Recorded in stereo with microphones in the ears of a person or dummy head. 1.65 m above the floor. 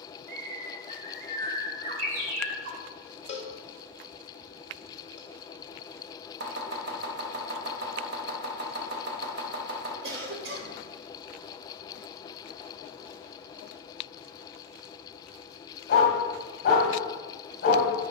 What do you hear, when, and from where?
0.3 s a bird: 45° right (ahead or behind), 1.8 m
3.3 s a cowbell: 40° left (ahead or behind), 1.0 m
6.4 s chopping: 65° right (ahead or behind), 1.4 m
10.0 s a cough: 70° right (ahead or behind), 1.5 m
15.9 s a dog barking: 40° left (ahead or behind), 1.6 m